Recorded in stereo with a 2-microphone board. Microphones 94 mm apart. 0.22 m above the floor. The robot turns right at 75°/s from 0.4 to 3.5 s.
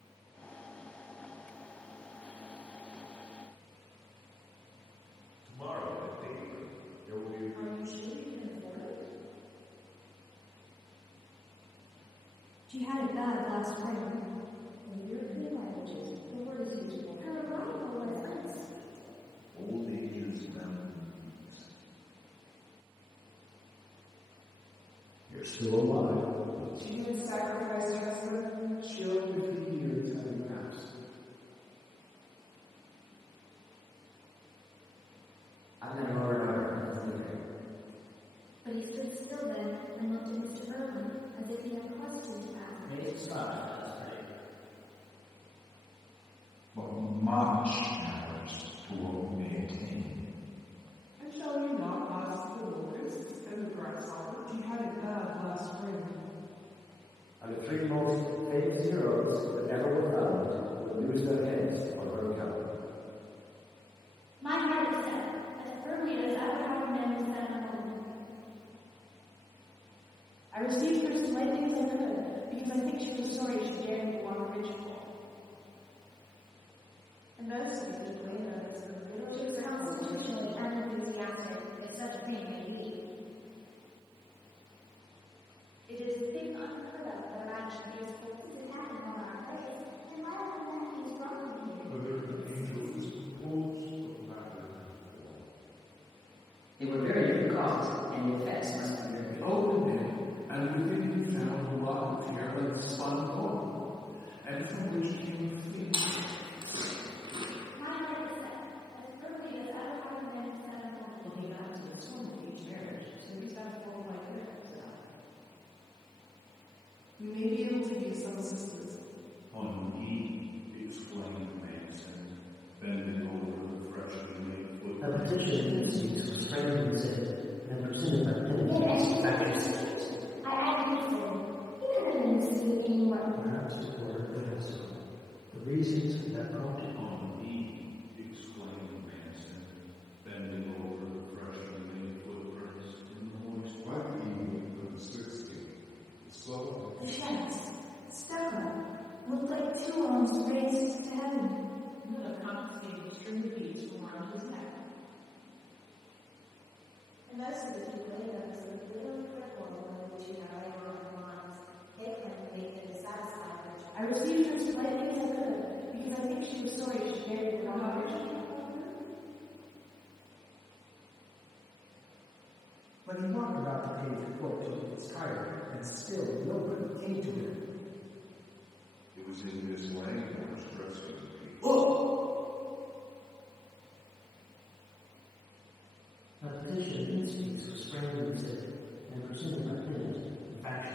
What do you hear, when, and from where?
5.5 s a man speaking: 5° right (ahead or behind), 1.1 m
7.5 s a woman speaking: 25° left (ahead or behind), 1.9 m
12.7 s a woman speaking: 5° right (ahead or behind), 1.3 m
14.9 s a woman speaking: 50° left (ahead or behind), 1.8 m
17.2 s a woman speaking: 25° left (ahead or behind), 1.0 m
19.5 s a man speaking: 25° left (ahead or behind), 1.2 m
25.3 s a man speaking: 25° right (ahead or behind), 1.1 m
26.8 s a woman speaking: 50° left (ahead or behind), 1.7 m
29.3 s a man speaking: 20° left (ahead or behind), 1.6 m
35.8 s a man speaking: 20° right (ahead or behind), 1.1 m
38.6 s a woman speaking: 20° left (ahead or behind), 1.5 m
42.9 s a man speaking: 60° left (ahead or behind), 1.9 m
46.7 s a man speaking: 10° left (ahead or behind), 1.1 m
51.2 s a woman speaking: 10° right (ahead or behind), 1.2 m
54.5 s a woman speaking: 10° right (ahead or behind), 1.2 m
57.4 s a man speaking: 20° left (ahead or behind), 0.9 m
64.4 s a woman speaking: 5° right (ahead or behind), 1.1 m
70.5 s a woman speaking: 10° left (ahead or behind), 0.9 m
77.4 s a woman speaking: 15° right (ahead or behind), 1.1 m
79.3 s a woman speaking: 20° left (ahead or behind), 1.3 m
85.9 s a woman speaking: 5° right (ahead or behind), 1.0 m
88.4 s a woman speaking: 50° left (ahead or behind), 1.4 m
91.9 s a man speaking: 35° left (ahead or behind), 1.4 m
96.8 s a man speaking: 5° left (ahead or behind), 1.6 m
99.3 s a woman speaking: 25° left (ahead or behind), 1.4 m
105.9 s chewing: 55° right (ahead or behind), 0.5 m
107.8 s a woman speaking: 35° left (ahead or behind), 1.4 m
111.2 s a woman speaking: 15° left (ahead or behind), 1.0 m
117.2 s a woman speaking: 5° left (ahead or behind), 1.3 m
119.5 s a man speaking: 25° right (ahead or behind), 1.5 m
125.0 s a man speaking: 20° right (ahead or behind), 1.0 m
128.6 s a woman speaking: 20° left (ahead or behind), 1.3 m
133.3 s a man speaking: 45° left (ahead or behind), 1.3 m
137.0 s a man speaking: 10° right (ahead or behind), 1.1 m
143.8 s a man speaking: 30° right (ahead or behind), 1.6 m
147.0 s a woman speaking: 25° left (ahead or behind), 1.8 m
152.0 s a woman speaking: 15° right (ahead or behind), 1.5 m
157.3 s a woman speaking: 35° right (ahead or behind), 1.7 m
163.9 s a woman speaking: 20° left (ahead or behind), 1.2 m
167.5 s a woman speaking: 5° right (ahead or behind), 1.6 m
173.1 s a man speaking: 30° right (ahead or behind), 1.2 m
179.1 s a man speaking: 25° left (ahead or behind), 1.5 m
181.6 s a shout: 30° right (ahead or behind), 1.8 m
186.4 s a man speaking: 20° left (ahead or behind), 2.0 m